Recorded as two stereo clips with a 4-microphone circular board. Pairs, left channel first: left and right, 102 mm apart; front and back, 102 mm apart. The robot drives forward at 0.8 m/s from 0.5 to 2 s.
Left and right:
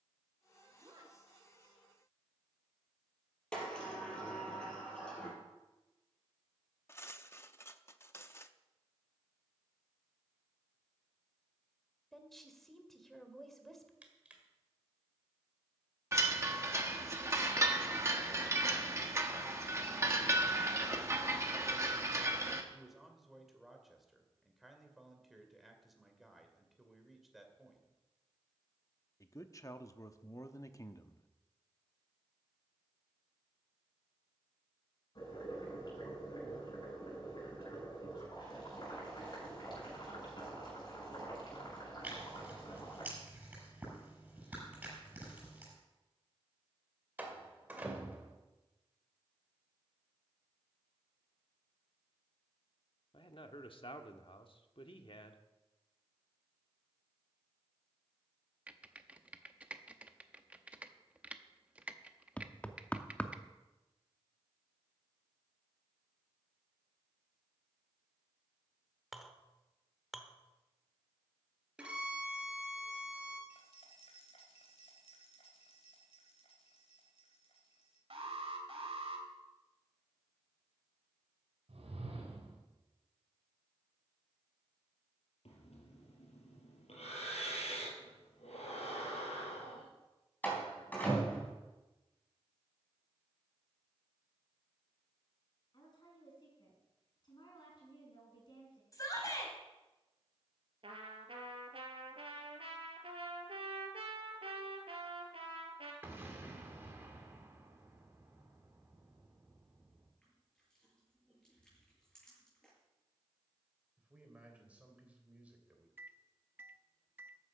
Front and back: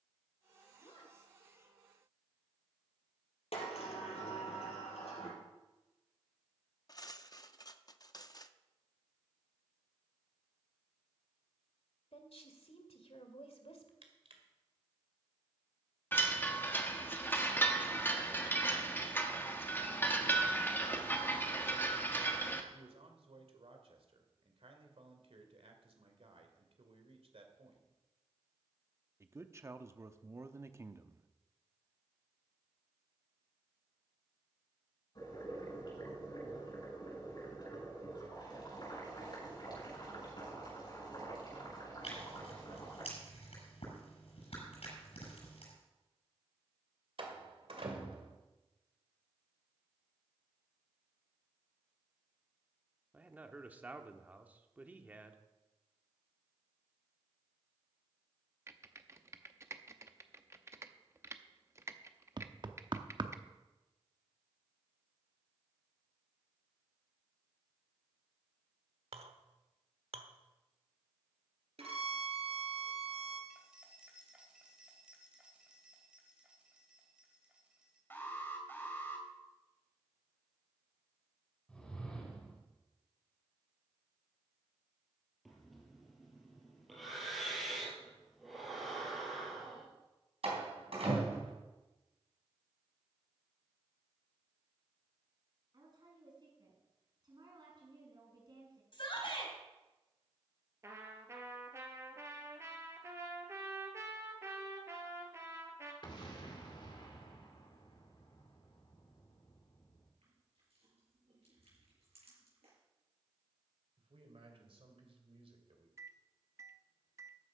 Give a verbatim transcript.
Then she seemed to hear a voice whisper. He was on his way to Rochester and kindly volunteered to act as my guide until we reached that point. A good child is worth more than a kingdom. I had not heard a sound in the house, but he had. I will tell you a secret. Tomorrow afternoon there will be dancing. Stop it! If we imagine some piece of music that we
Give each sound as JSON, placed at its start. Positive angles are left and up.
{"t": 0.8, "sound": "a woman speaking", "azimuth_deg": -35, "distance_m": 3.0}
{"t": 3.5, "sound": "a sliding door", "azimuth_deg": 10, "distance_m": 4.0}
{"t": 6.9, "sound": "cutlery clinking", "azimuth_deg": 35, "distance_m": 0.5}
{"t": 12.1, "sound": "a woman speaking", "azimuth_deg": 5, "distance_m": 1.9}
{"t": 14.0, "sound": "crushing", "azimuth_deg": -165, "distance_m": 1.9}
{"t": 16.1, "sound": "a chime", "azimuth_deg": -50, "distance_m": 1.2}
{"t": 22.7, "sound": "a man speaking", "azimuth_deg": 180, "distance_m": 2.0}
{"t": 29.2, "sound": "a man speaking", "azimuth_deg": 130, "distance_m": 0.8}
{"t": 35.1, "sound": "boiling", "azimuth_deg": 45, "distance_m": 7.5}
{"t": 42.0, "sound": "tearing paper", "azimuth_deg": -15, "distance_m": 7.0}
{"t": 47.2, "sound": "a door slam", "azimuth_deg": -160, "distance_m": 2.0}
{"t": 53.1, "sound": "a man speaking", "azimuth_deg": 110, "distance_m": 1.1}
{"t": 58.7, "sound": "typing on a keyboard", "azimuth_deg": -155, "distance_m": 0.7}
{"t": 62.4, "sound": "knocking", "azimuth_deg": 165, "distance_m": 0.7}
{"t": 69.1, "sound": "a clink", "azimuth_deg": 180, "distance_m": 1.1}
{"t": 71.8, "sound": "a violin", "azimuth_deg": -170, "distance_m": 3.0}
{"t": 73.5, "sound": "keys jangling", "azimuth_deg": 100, "distance_m": 2.5}
{"t": 78.1, "sound": "an alarm", "azimuth_deg": -70, "distance_m": 2.5}
{"t": 81.7, "sound": "a whoosh", "azimuth_deg": -80, "distance_m": 3.0}
{"t": 85.5, "sound": "breathing", "azimuth_deg": 90, "distance_m": 4.0}
{"t": 90.4, "sound": "a door slam", "azimuth_deg": 165, "distance_m": 4.0}
{"t": 95.7, "sound": "a woman speaking", "azimuth_deg": 135, "distance_m": 5.5}
{"t": 98.9, "sound": "a shout", "azimuth_deg": 35, "distance_m": 4.0}
{"t": 100.8, "sound": "a trumpet", "azimuth_deg": -115, "distance_m": 2.0}
{"t": 106.0, "sound": "an explosion", "azimuth_deg": -25, "distance_m": 2.0}
{"t": 110.2, "sound": "crushing", "azimuth_deg": 175, "distance_m": 7.0}
{"t": 114.0, "sound": "a man speaking", "azimuth_deg": -165, "distance_m": 3.0}
{"t": 116.0, "sound": "a microwave", "azimuth_deg": -145, "distance_m": 0.5}